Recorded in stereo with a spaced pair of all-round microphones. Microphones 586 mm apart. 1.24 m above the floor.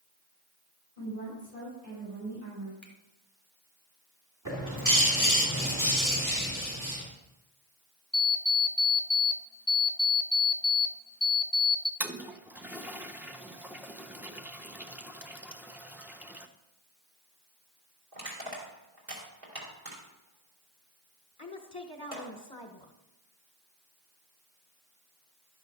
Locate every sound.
1.0 s a woman speaking: 25° right (ahead or behind), 6 m
2.8 s a finger snap: 5° left (ahead or behind), 2 m
4.5 s a bird: 30° right (ahead or behind), 3 m
8.1 s an alarm clock: 25° left (ahead or behind), 1.0 m
12.0 s a toilet flushing: 5° right (ahead or behind), 0.6 m
18.1 s crushing: 65° right (ahead or behind), 3 m
21.4 s a woman speaking: 35° left (ahead or behind), 1.3 m